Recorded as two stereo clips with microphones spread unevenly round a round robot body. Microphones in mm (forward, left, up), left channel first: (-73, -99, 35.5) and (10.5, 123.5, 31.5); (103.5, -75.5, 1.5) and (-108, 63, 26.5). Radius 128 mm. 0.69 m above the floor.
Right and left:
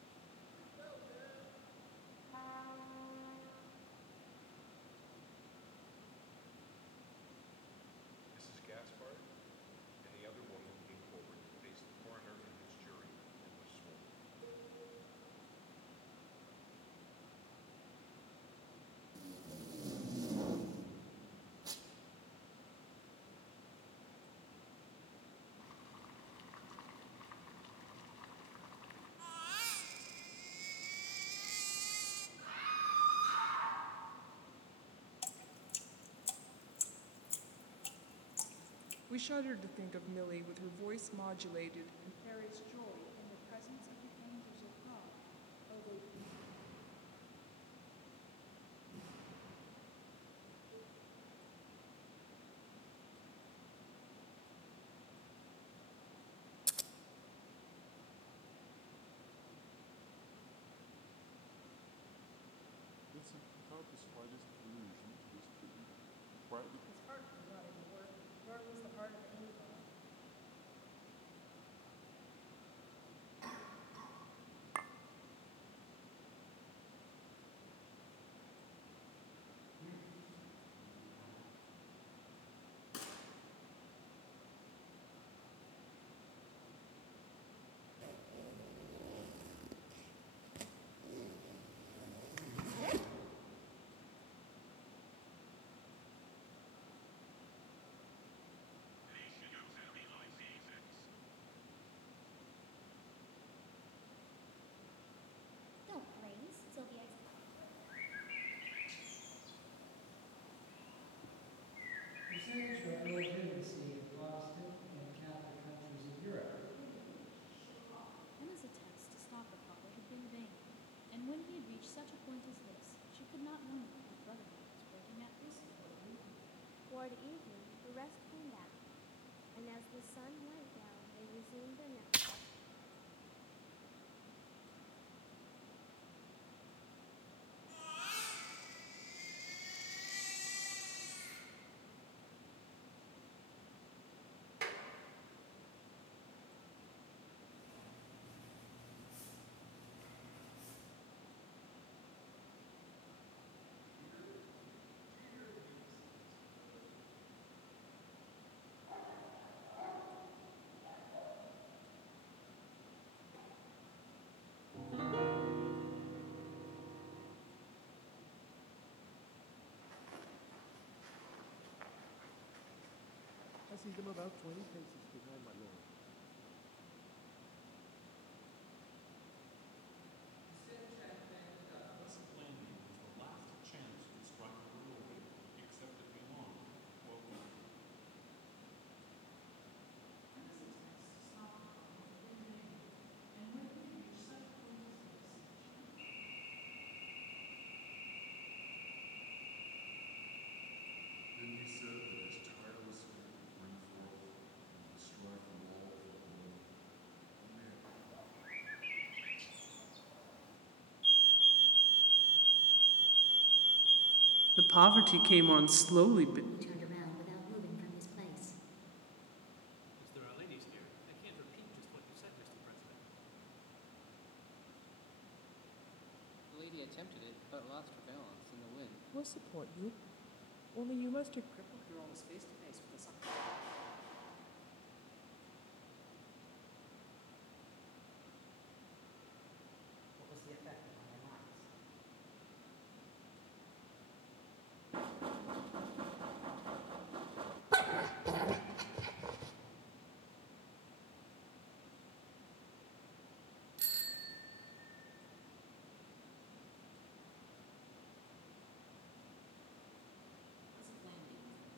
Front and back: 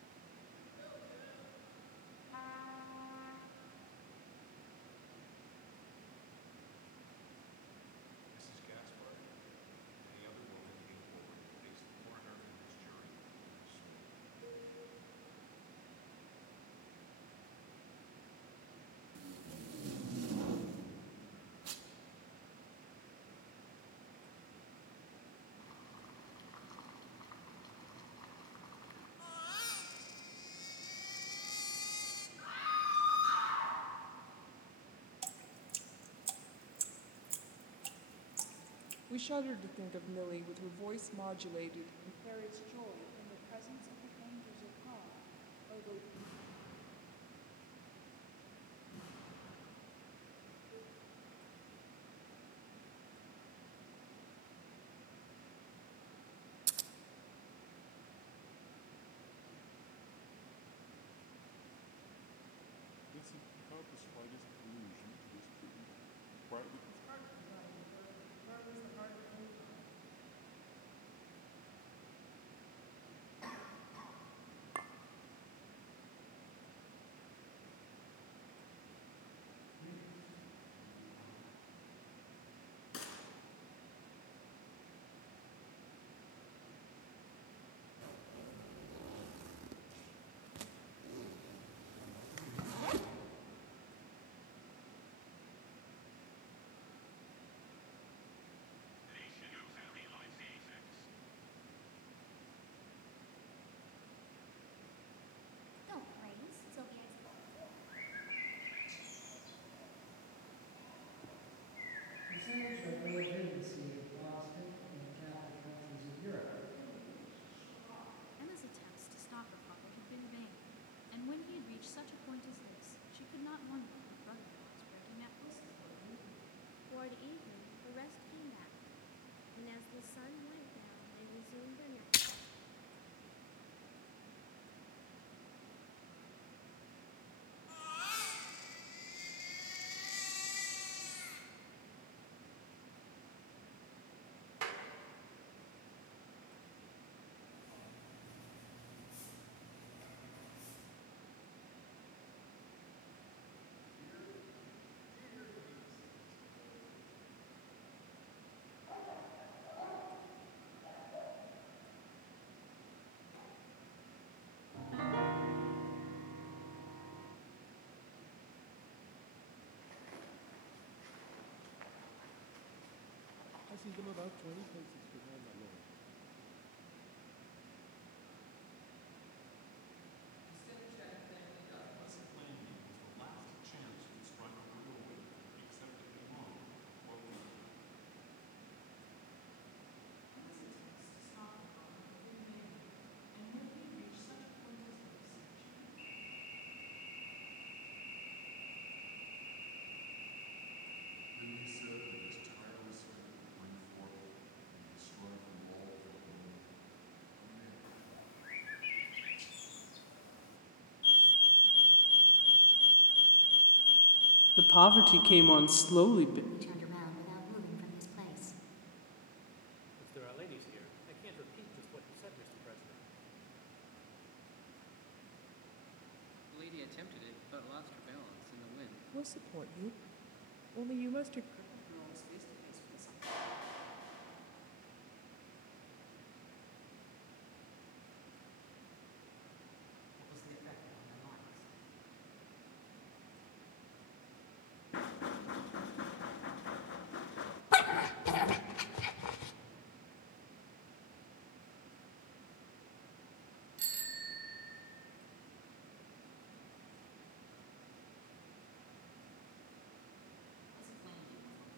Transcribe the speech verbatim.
Missus Gaspard and the other woman came forward and placed the coroner and his jury on the swing. We shuddered to think of Millie with her voice modulated in Paris joy in the presence of the angels of God, although Vincent, without the slightest allusion to this treatment, quietly Where was the heart of you? Percentage of no pregnancy in Protestant and Catholic countries of Europe. And his attempts to stop her father had been vain, and when he had reached such a point as this, she could not wonder her brother was working at this for a movie. Toward evening, the rest came back, and as the sun went down, they resumed their life. I see them about twenty paces behind my lord. The Thus Landing was the last chance to strike the away, except at Milan, or Rome. This attempts to stop the problem in vain, and when he reached such a point as this, Then he said that his tireless men would bring forth and destroy from all the world a man. The poverty came on slowly. He turned around without moving from his place. If there are ladies here, I can't repeat just what you said, Mister President. The lady attempted it, but lost her balance in the wind. We'll support you. Only you must have crippled your almost face to face with the sun. What was the effect on our lives?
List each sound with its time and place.
0.5 s a child speaking: 145° left, 5 m
2.3 s a trumpet: 40° right, 1.7 m
8.3 s a man speaking: 165° left, 3 m
14.4 s a cowbell: 110° left, 4.5 m
19.1 s tape being pulled: 140° left, 1.4 m
25.6 s boiling: 110° right, 1.6 m
29.2 s a baby crying: 45° left, 1.0 m
32.4 s a scream: 10° left, 7 m
35.2 s dripping: 155° right, 1.0 m
39.1 s a woman speaking: 80° left, 0.8 m
42.2 s a woman speaking: 150° right, 1.5 m
46.1 s an explosion: 5° left, 5.5 m
50.7 s a cowbell: 95° left, 3.5 m
56.7 s scissors: 160° left, 0.7 m
63.1 s a man speaking: 10° left, 0.8 m
66.9 s a woman speaking: 160° left, 3.5 m
73.4 s a cough: 55° left, 5 m
74.8 s a clink: 75° left, 0.6 m
79.8 s a man speaking: 30° right, 6.5 m
82.9 s a gunshot: 70° right, 3 m
88.0 s a zipper: 120° left, 1.2 m
92.4 s a splash: 75° left, 1.1 m
99.1 s whispering: 55° left, 1.2 m
105.9 s a woman speaking: 135° left, 1.2 m
107.2 s a bird: 105° right, 1.5 m
112.3 s a man speaking: 65° left, 9 m
116.7 s a woman speaking: 45° right, 10 m
118.4 s a woman speaking: 45° right, 1.0 m
125.4 s a woman speaking: 110° left, 6 m
126.9 s a woman speaking: 30° right, 0.9 m
132.1 s a splash: 10° right, 0.6 m
137.7 s a baby crying: 45° right, 3 m
144.6 s a clap: 115° left, 2.5 m
147.5 s writing: 45° right, 8 m
153.9 s a woman speaking: 55° left, 10 m
158.9 s a dog barking: 100° right, 8.5 m
163.3 s tapping: 45° right, 5.5 m
164.7 s a piano: 135° left, 1.1 m
169.8 s footsteps: 90° left, 5.5 m; by 174.7 s 130° left, 6.5 m
173.7 s a man speaking: 170° right, 0.5 m
180.4 s a man speaking: 65° right, 9.5 m
182.0 s a man speaking: 125° left, 4.5 m
187.3 s a snare drum: 25° right, 8.5 m
190.3 s a woman speaking: 30° right, 7 m
196.0 s an alarm: 95° right, 8.5 m
201.4 s a man speaking: 110° left, 5 m
207.8 s a bird: 25° right, 0.8 m
211.0 s a fire alarm: 20° right, 2.5 m
214.6 s a woman speaking: 30° left, 0.9 m
216.5 s a woman speaking: 60° right, 2.5 m
220.0 s a man speaking: 115° right, 2 m
226.5 s a man speaking: 175° right, 1.3 m
229.1 s a woman speaking: 165° right, 0.5 m
231.5 s a woman speaking: 160° left, 1.8 m
233.2 s a clap: 35° right, 10 m
240.2 s a man speaking: 135° left, 3.5 m
244.9 s knocking: straight ahead, 0.5 m
247.7 s a dog barking: 5° right, 0.7 m
253.8 s a bicycle bell: 85° left, 2.5 m
260.7 s a man speaking: 125° left, 5.5 m